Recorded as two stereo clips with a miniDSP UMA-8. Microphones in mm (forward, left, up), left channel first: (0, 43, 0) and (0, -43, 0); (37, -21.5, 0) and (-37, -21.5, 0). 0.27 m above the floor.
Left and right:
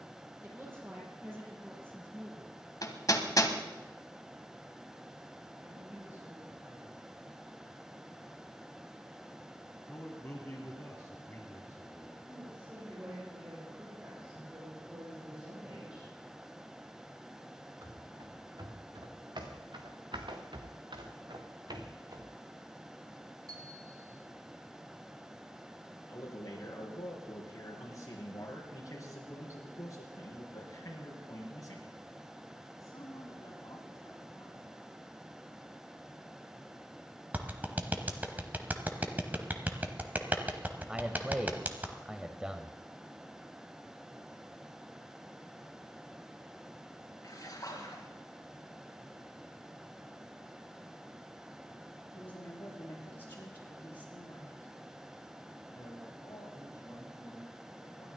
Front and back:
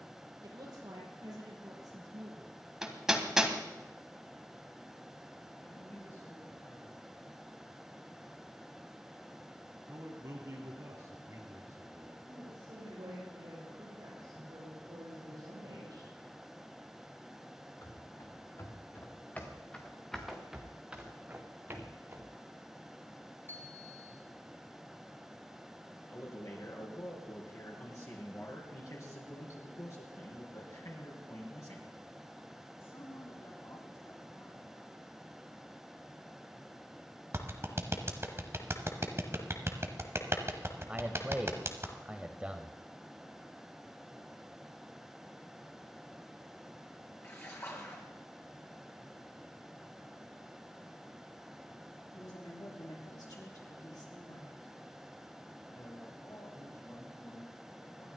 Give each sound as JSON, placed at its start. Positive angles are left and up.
{"t": 0.4, "sound": "a woman speaking", "azimuth_deg": -155, "distance_m": 6.0}
{"t": 2.8, "sound": "hammering", "azimuth_deg": 100, "distance_m": 1.5}
{"t": 5.6, "sound": "a man speaking", "azimuth_deg": -40, "distance_m": 2.0}
{"t": 9.9, "sound": "a man speaking", "azimuth_deg": 160, "distance_m": 1.9}
{"t": 12.3, "sound": "a woman speaking", "azimuth_deg": -160, "distance_m": 9.0}
{"t": 17.8, "sound": "running footsteps", "azimuth_deg": -45, "distance_m": 3.0}
{"t": 23.5, "sound": "a bicycle bell", "azimuth_deg": -60, "distance_m": 3.5}
{"t": 26.1, "sound": "a man speaking", "azimuth_deg": 45, "distance_m": 4.5}
{"t": 32.7, "sound": "a woman speaking", "azimuth_deg": 45, "distance_m": 9.0}
{"t": 37.3, "sound": "a clap", "azimuth_deg": -150, "distance_m": 1.3}
{"t": 40.9, "sound": "a man speaking", "azimuth_deg": -150, "distance_m": 0.9}
{"t": 47.2, "sound": "a splash", "azimuth_deg": 50, "distance_m": 4.0}
{"t": 52.1, "sound": "a woman speaking", "azimuth_deg": 25, "distance_m": 7.0}
{"t": 55.7, "sound": "a man speaking", "azimuth_deg": 45, "distance_m": 7.0}